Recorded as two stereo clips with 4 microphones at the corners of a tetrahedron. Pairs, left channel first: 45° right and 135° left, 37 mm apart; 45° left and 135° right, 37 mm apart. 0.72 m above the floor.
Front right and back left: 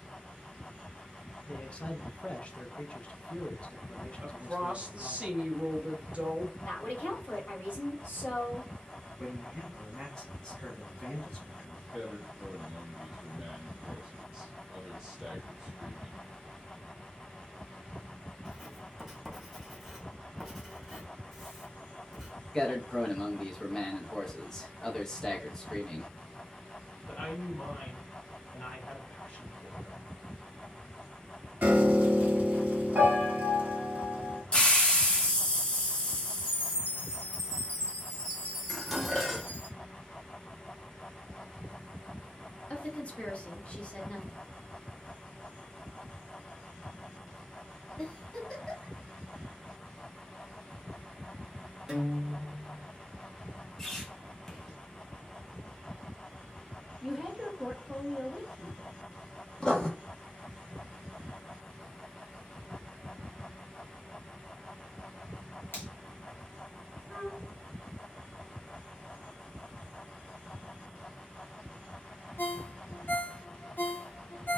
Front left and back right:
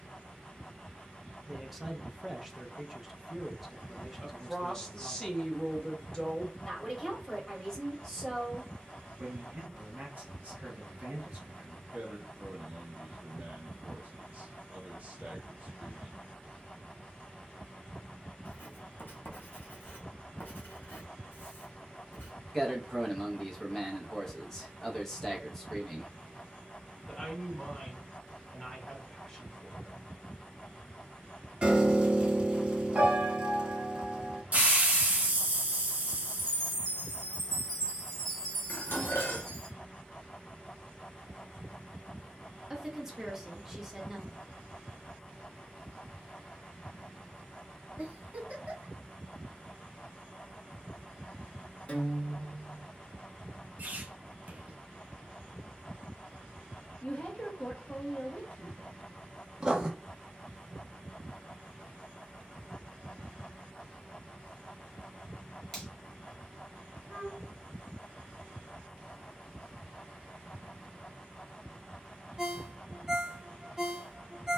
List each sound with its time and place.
1.5 s a man speaking: 50° right, 0.5 m
4.2 s a woman speaking: 110° left, 0.8 m
6.6 s a woman speaking: 25° right, 1.2 m
9.2 s a man speaking: 110° right, 1.5 m
11.9 s a man speaking: 155° right, 0.5 m
18.4 s writing: 45° left, 0.9 m
22.5 s a man speaking: 10° right, 0.6 m
27.1 s a woman speaking: 35° right, 1.2 m
31.6 s a piano: 170° left, 0.8 m
34.5 s a hiss: 100° right, 0.8 m
36.4 s a chime: 25° right, 1.3 m
38.7 s dishes clattering: 45° left, 0.6 m
42.7 s a woman speaking: 60° right, 0.8 m
48.0 s a giggle: 105° right, 1.4 m
51.9 s a guitar: 75° left, 1.0 m
53.8 s a squeak: 120° right, 0.6 m
57.0 s a woman speaking: 50° left, 0.7 m
59.6 s writing: 85° right, 0.7 m
65.7 s a finger snap: 30° right, 1.1 m
67.1 s a flute: 90° right, 0.8 m
72.4 s a ringtone: 65° right, 0.7 m